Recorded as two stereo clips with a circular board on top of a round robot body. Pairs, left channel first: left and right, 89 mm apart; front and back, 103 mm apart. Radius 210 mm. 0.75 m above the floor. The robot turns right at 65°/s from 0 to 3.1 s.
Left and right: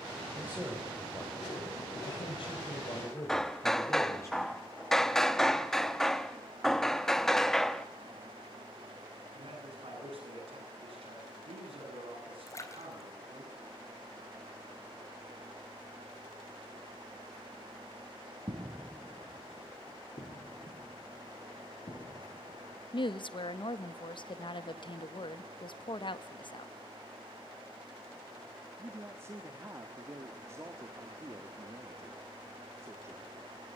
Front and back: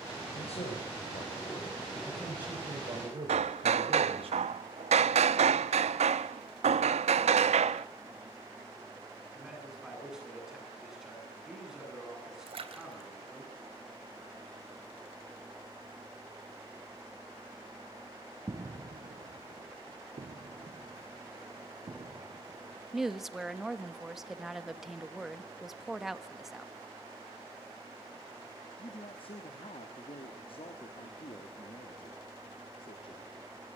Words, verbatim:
News, where a northern force could not have obtained a word, was poured out from the south. You do not seem to have the very exalted idea of humanity, said Jack.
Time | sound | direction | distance
0.3 | a man speaking | 30° right | 5 m
3.3 | hammering | 175° left | 0.6 m
9.3 | a man speaking | 95° right | 9 m
12.5 | a splash | 150° left | 2.5 m
18.5 | footsteps | 125° right | 0.9 m
22.9 | a woman speaking | 95° left | 1.8 m
28.8 | a man speaking | 30° right | 2.0 m